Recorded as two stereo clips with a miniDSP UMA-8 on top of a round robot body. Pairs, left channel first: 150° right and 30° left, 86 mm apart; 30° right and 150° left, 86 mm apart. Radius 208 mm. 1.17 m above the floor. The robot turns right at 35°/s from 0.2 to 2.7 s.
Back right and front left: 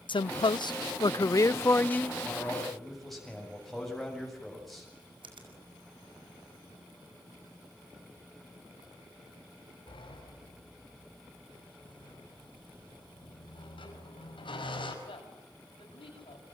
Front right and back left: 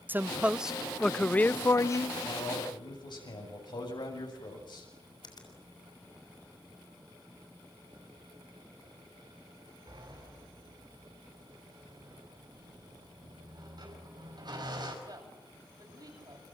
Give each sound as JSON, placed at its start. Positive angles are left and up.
{"t": 0.1, "sound": "a man speaking", "azimuth_deg": -145, "distance_m": 0.7}
{"t": 2.2, "sound": "a man speaking", "azimuth_deg": -80, "distance_m": 7.5}
{"t": 5.2, "sound": "a finger snap", "azimuth_deg": 10, "distance_m": 5.5}
{"t": 9.9, "sound": "a sliding door", "azimuth_deg": -170, "distance_m": 5.5}
{"t": 15.1, "sound": "a woman speaking", "azimuth_deg": -165, "distance_m": 7.5}